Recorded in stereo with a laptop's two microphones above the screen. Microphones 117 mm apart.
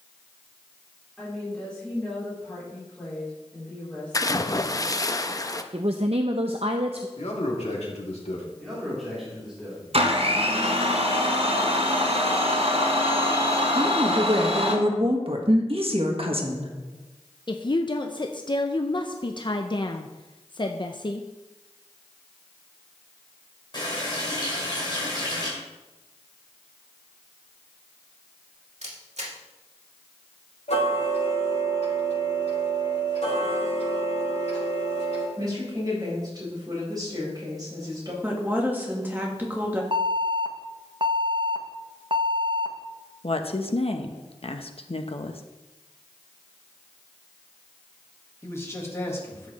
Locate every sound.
1.2 s a woman speaking: 10° left (ahead or behind), 3.5 m
4.1 s a splash: 30° left (ahead or behind), 0.6 m
5.7 s a woman speaking: 60° right (ahead or behind), 0.5 m
7.2 s a man speaking: 65° left (ahead or behind), 2.5 m
8.6 s a man speaking: 5° right (ahead or behind), 3.5 m
9.9 s a blender: 60° right (ahead or behind), 1.7 m
13.8 s a woman speaking: 55° right (ahead or behind), 1.6 m
17.5 s a woman speaking: 40° left (ahead or behind), 0.6 m
23.7 s a running tap: 40° left (ahead or behind), 2.5 m
28.8 s a camera shutter: 85° right, 2.5 m
30.7 s ticking: 75° left (ahead or behind), 5.5 m
35.4 s a woman speaking: 35° right (ahead or behind), 4 m
38.2 s a woman speaking: 15° right (ahead or behind), 1.5 m
39.9 s an alarm: 45° right (ahead or behind), 0.7 m
43.2 s a woman speaking: 55° left (ahead or behind), 0.9 m
48.4 s a man speaking: 25° left (ahead or behind), 1.6 m